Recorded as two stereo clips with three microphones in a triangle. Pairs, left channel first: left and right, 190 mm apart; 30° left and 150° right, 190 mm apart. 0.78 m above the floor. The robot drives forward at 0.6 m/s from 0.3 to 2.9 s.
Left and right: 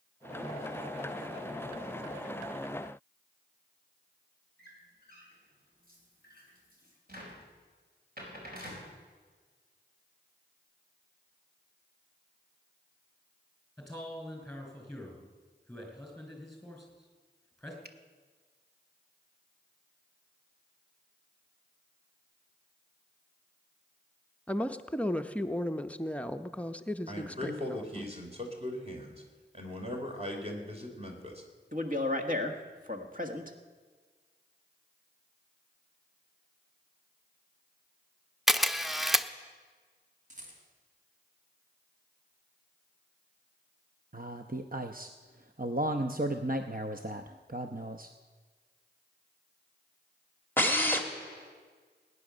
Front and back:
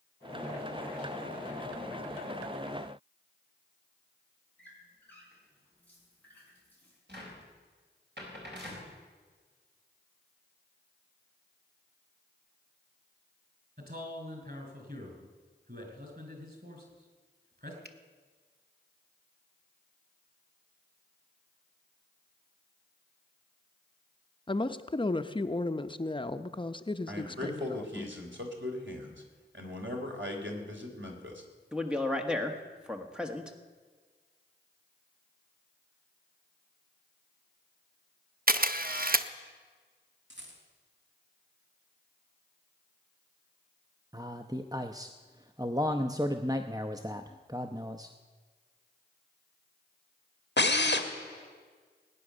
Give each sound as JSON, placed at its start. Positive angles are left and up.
{"t": 4.6, "sound": "a squeak", "azimuth_deg": -50, "distance_m": 4.5}
{"t": 7.1, "sound": "a cupboard door", "azimuth_deg": -125, "distance_m": 4.0}
{"t": 13.8, "sound": "a man speaking", "azimuth_deg": 180, "distance_m": 4.0}
{"t": 17.8, "sound": "a finger snap", "azimuth_deg": -120, "distance_m": 1.0}
{"t": 24.5, "sound": "a woman speaking", "azimuth_deg": 15, "distance_m": 0.6}
{"t": 27.1, "sound": "a man speaking", "azimuth_deg": -150, "distance_m": 3.0}
{"t": 31.7, "sound": "a man speaking", "azimuth_deg": -65, "distance_m": 1.5}
{"t": 38.5, "sound": "a camera shutter", "azimuth_deg": 180, "distance_m": 0.6}
{"t": 40.3, "sound": "a rattle", "azimuth_deg": -135, "distance_m": 3.5}
{"t": 44.1, "sound": "a man speaking", "azimuth_deg": -85, "distance_m": 0.7}
{"t": 50.6, "sound": "a drill", "azimuth_deg": 10, "distance_m": 1.2}